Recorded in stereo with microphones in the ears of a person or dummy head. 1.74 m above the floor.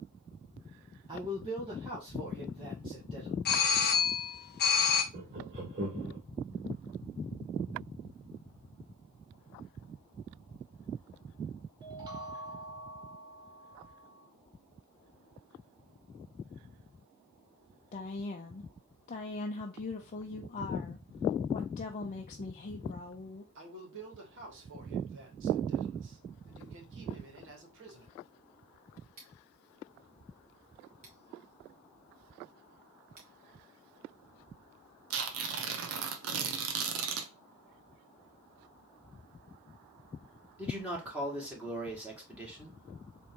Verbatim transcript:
I will build a house for him then, said Dedalus. Diane, Diane, how beautiful you are. What devil makes me hate Raoul? I will build a house for him then, said Dedalus, and you can keep him in it as a prisoner. Did you not call this a glorious expedition?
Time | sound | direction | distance
1.1 | a man speaking | 20° right (ahead or behind) | 1.0 m
3.5 | a doorbell | 40° left (ahead or behind) | 0.7 m
5.1 | laughter | 30° right (ahead or behind) | 1.1 m
11.8 | a chime | 15° right (ahead or behind) | 1.1 m
17.9 | a woman speaking | 45° left (ahead or behind) | 0.6 m
23.6 | a man speaking | 55° right (ahead or behind) | 2.5 m
29.2 | scissors | 35° right (ahead or behind) | 2.5 m
35.1 | tearing paper | 70° right (ahead or behind) | 0.9 m
40.6 | a man speaking | centre (ahead or behind) | 2.0 m